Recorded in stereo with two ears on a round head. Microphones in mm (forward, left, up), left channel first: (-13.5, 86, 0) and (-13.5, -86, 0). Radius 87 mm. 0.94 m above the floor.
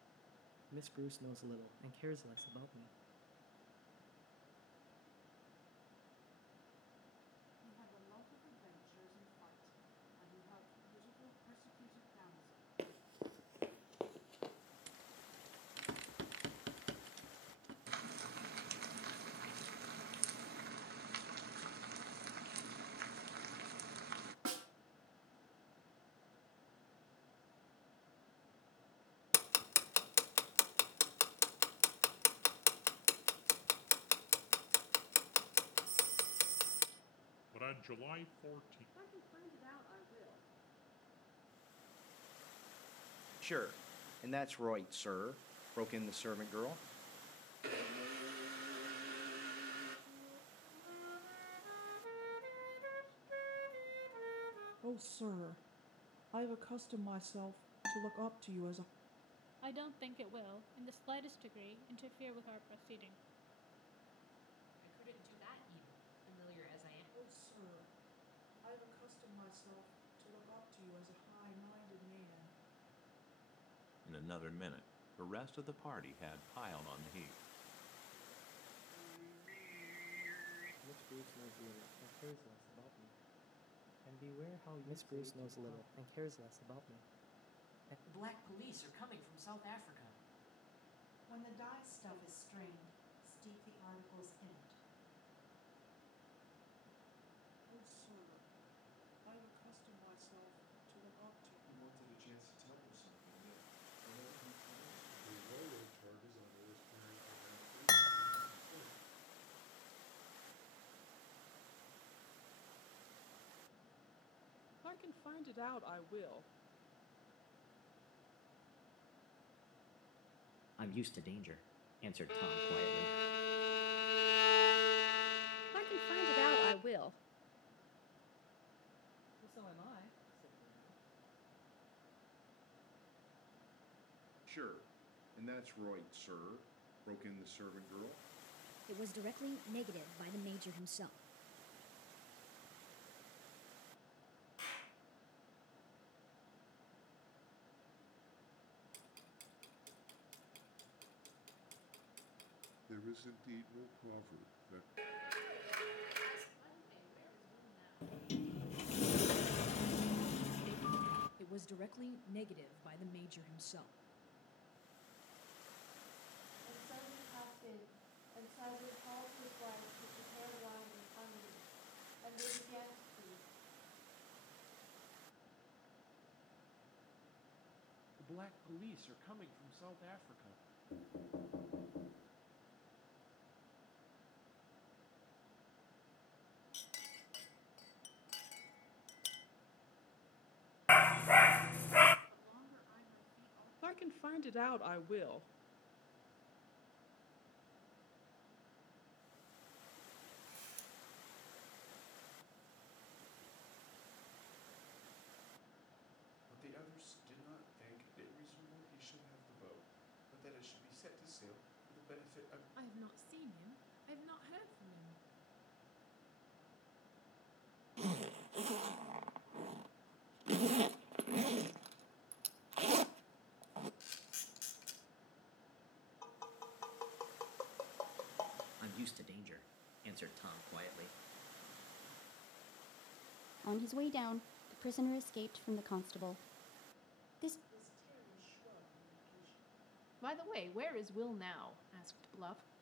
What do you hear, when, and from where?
0.7 s a man speaking: 75° right (ahead or behind), 0.8 m
2.4 s a piano: 15° right (ahead or behind), 2 m
7.6 s a woman speaking: 20° left (ahead or behind), 8.5 m
12.8 s running footsteps: 35° right (ahead or behind), 1.1 m; by 14.6 s 5° left (ahead or behind), 1.5 m
14.9 s a rattle: 60° right (ahead or behind), 1.2 m
17.9 s frying: 55° right (ahead or behind), 0.7 m
24.4 s a snare drum: 70° right (ahead or behind), 2.5 m
29.3 s ticking: 15° left (ahead or behind), 0.5 m
35.9 s a phone ringing: 40° right (ahead or behind), 2.5 m
37.5 s a man speaking: 50° left (ahead or behind), 0.8 m
39.0 s a woman speaking: 10° left (ahead or behind), 2.5 m
43.4 s a man speaking: centre (ahead or behind), 1.1 m
47.6 s a blender: 50° right (ahead or behind), 3 m
50.1 s a flute: 65° right (ahead or behind), 1.7 m
54.8 s a woman speaking: 30° right (ahead or behind), 0.8 m
57.9 s a guitar: 5° right (ahead or behind), 1.7 m
59.6 s a woman speaking: 35° right (ahead or behind), 0.8 m
64.8 s a woman speaking: 70° left (ahead or behind), 4.5 m
67.1 s a woman speaking: 25° right (ahead or behind), 4.5 m
74.0 s a man speaking: centre (ahead or behind), 0.9 m
78.9 s singing: centre (ahead or behind), 3.5 m
80.8 s a man speaking: 10° left (ahead or behind), 1.1 m
84.8 s a man speaking: 20° right (ahead or behind), 0.6 m
88.1 s a man speaking: 15° left (ahead or behind), 5.5 m
91.3 s a woman speaking: 25° left (ahead or behind), 7.5 m
97.7 s a woman speaking: 35° right (ahead or behind), 2.5 m
101.7 s a man speaking: 40° left (ahead or behind), 8.5 m
105.1 s a man speaking: 65° right (ahead or behind), 3.5 m
107.9 s a chime: 20° left (ahead or behind), 1.3 m
114.8 s a woman speaking: 25° left (ahead or behind), 0.7 m
120.8 s a man speaking: 40° left (ahead or behind), 0.8 m
122.3 s a violin: 60° left (ahead or behind), 0.7 m
125.7 s a woman speaking: 40° left (ahead or behind), 0.6 m
129.4 s a man speaking: 40° left (ahead or behind), 1.6 m
134.5 s a man speaking: 60° right (ahead or behind), 1.6 m
138.9 s a woman speaking: 45° right (ahead or behind), 0.7 m
144.6 s a clap: 25° left (ahead or behind), 9 m
148.9 s ticking: 45° right (ahead or behind), 3 m
152.9 s a man speaking: 55° right (ahead or behind), 1.3 m
155.0 s a clap: 55° right (ahead or behind), 3 m
156.6 s a woman speaking: 30° left (ahead or behind), 7 m
158.0 s a sliding door: 35° left (ahead or behind), 0.7 m
161.4 s a woman speaking: 50° left (ahead or behind), 1.1 m
166.7 s a woman speaking: 15° right (ahead or behind), 4.5 m
172.4 s tape being pulled: 55° left (ahead or behind), 2.5 m
178.2 s a man speaking: 5° right (ahead or behind), 1.0 m
180.9 s knocking: 55° left (ahead or behind), 1.3 m
186.7 s a clink: 35° left (ahead or behind), 1.2 m
190.9 s a dog barking: 10° left (ahead or behind), 0.8 m
192.3 s a woman speaking: 75° right (ahead or behind), 2.5 m
193.8 s a woman speaking: 40° left (ahead or behind), 0.9 m
200.5 s a camera shutter: 60° right (ahead or behind), 1.9 m
206.5 s a man speaking: centre (ahead or behind), 5.5 m
212.8 s a woman speaking: 65° right (ahead or behind), 1.3 m
218.0 s a zipper: 35° right (ahead or behind), 0.6 m
224.0 s a camera shutter: 65° left (ahead or behind), 3 m
226.2 s tapping: 15° left (ahead or behind), 1.4 m
228.8 s a man speaking: 55° right (ahead or behind), 1.5 m
233.6 s a woman speaking: 20° left (ahead or behind), 0.6 m
237.7 s a woman speaking: 40° right (ahead or behind), 5 m
240.2 s a woman speaking: 5° right (ahead or behind), 1.2 m